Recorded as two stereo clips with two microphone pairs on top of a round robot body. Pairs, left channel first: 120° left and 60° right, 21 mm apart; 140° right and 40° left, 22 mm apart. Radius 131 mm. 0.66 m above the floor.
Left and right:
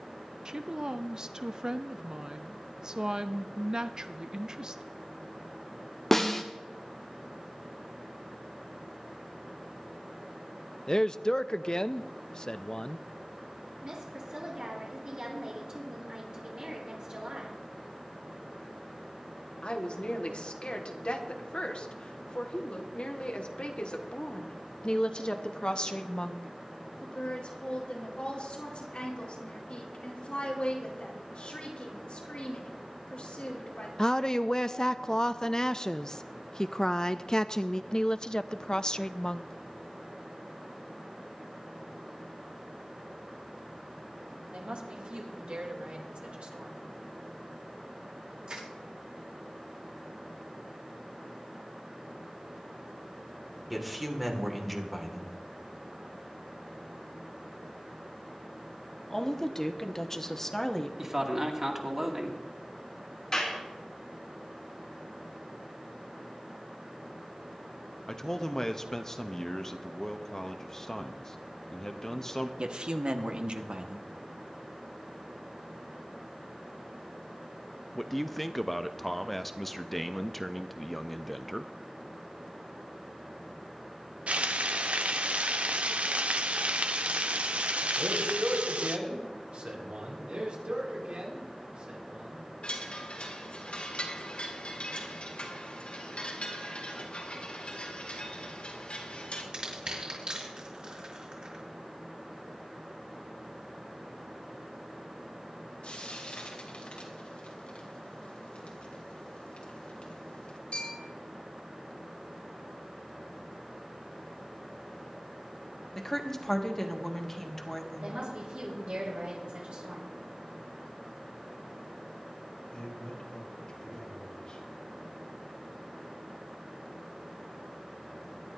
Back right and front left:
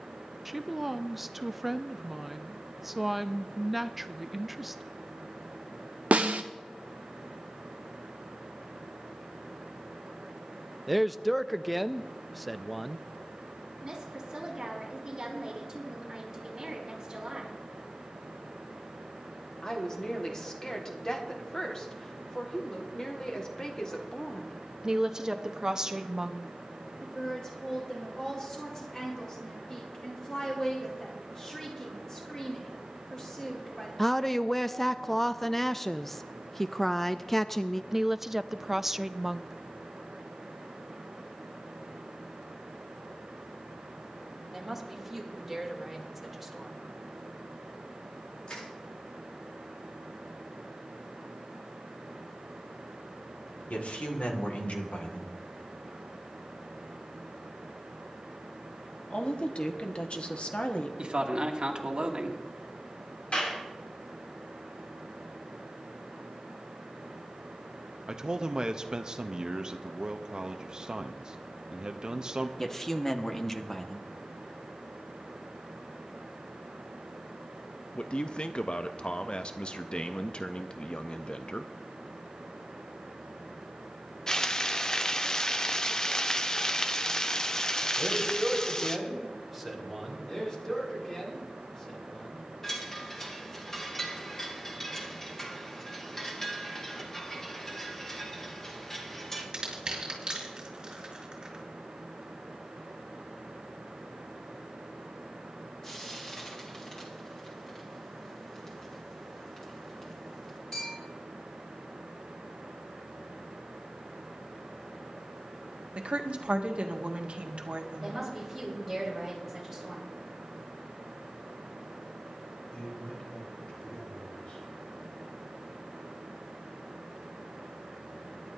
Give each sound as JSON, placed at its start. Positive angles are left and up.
{"t": 0.5, "sound": "a woman speaking", "azimuth_deg": -40, "distance_m": 0.7}
{"t": 6.1, "sound": "a snare drum", "azimuth_deg": 45, "distance_m": 0.6}
{"t": 10.9, "sound": "a man speaking", "azimuth_deg": 125, "distance_m": 0.5}
{"t": 13.8, "sound": "a woman speaking", "azimuth_deg": -25, "distance_m": 3.0}
{"t": 19.6, "sound": "a woman speaking", "azimuth_deg": 155, "distance_m": 1.9}
{"t": 24.8, "sound": "a woman speaking", "azimuth_deg": 90, "distance_m": 1.1}
{"t": 27.0, "sound": "a woman speaking", "azimuth_deg": 155, "distance_m": 4.0}
{"t": 34.0, "sound": "a woman speaking", "azimuth_deg": 155, "distance_m": 0.6}
{"t": 37.9, "sound": "a woman speaking", "azimuth_deg": 100, "distance_m": 0.6}
{"t": 44.4, "sound": "a woman speaking", "azimuth_deg": -45, "distance_m": 2.5}
{"t": 48.5, "sound": "crushing", "azimuth_deg": -100, "distance_m": 8.0}
{"t": 53.7, "sound": "a man speaking", "azimuth_deg": -145, "distance_m": 2.0}
{"t": 59.1, "sound": "a woman speaking", "azimuth_deg": -165, "distance_m": 1.5}
{"t": 61.0, "sound": "a man speaking", "azimuth_deg": 0, "distance_m": 2.5}
{"t": 63.3, "sound": "a clap", "azimuth_deg": 180, "distance_m": 6.5}
{"t": 68.1, "sound": "a man speaking", "azimuth_deg": 55, "distance_m": 0.9}
{"t": 72.6, "sound": "a man speaking", "azimuth_deg": -70, "distance_m": 1.5}
{"t": 78.0, "sound": "a man speaking", "azimuth_deg": -150, "distance_m": 0.7}
{"t": 84.3, "sound": "frying", "azimuth_deg": -80, "distance_m": 0.5}
{"t": 88.0, "sound": "a man speaking", "azimuth_deg": -55, "distance_m": 4.5}
{"t": 90.3, "sound": "a man speaking", "azimuth_deg": -75, "distance_m": 6.5}
{"t": 92.6, "sound": "a chime", "azimuth_deg": 145, "distance_m": 2.5}
{"t": 99.5, "sound": "crushing", "azimuth_deg": -15, "distance_m": 4.5}
{"t": 105.8, "sound": "frying", "azimuth_deg": 145, "distance_m": 2.5}
{"t": 110.7, "sound": "a bell", "azimuth_deg": 150, "distance_m": 8.0}
{"t": 116.0, "sound": "a woman speaking", "azimuth_deg": 45, "distance_m": 1.7}
{"t": 117.9, "sound": "a woman speaking", "azimuth_deg": -50, "distance_m": 4.0}
{"t": 122.7, "sound": "a man speaking", "azimuth_deg": 175, "distance_m": 6.5}